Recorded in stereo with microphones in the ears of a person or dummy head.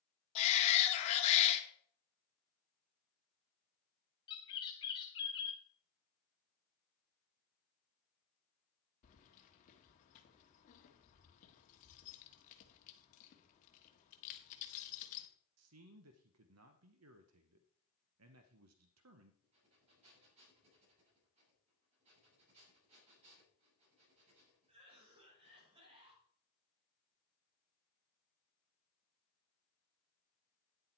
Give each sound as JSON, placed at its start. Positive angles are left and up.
{"t": 0.3, "sound": "a shout", "side_deg": 35, "distance_m": 1.9}
{"t": 4.3, "sound": "a bird", "side_deg": 20, "distance_m": 0.8}
{"t": 9.0, "sound": "keys jangling", "side_deg": 45, "distance_m": 1.5}
{"t": 15.6, "sound": "a man speaking", "side_deg": -85, "distance_m": 0.9}
{"t": 19.4, "sound": "breathing", "side_deg": -35, "distance_m": 8.0}
{"t": 24.7, "sound": "a cough", "side_deg": -30, "distance_m": 4.5}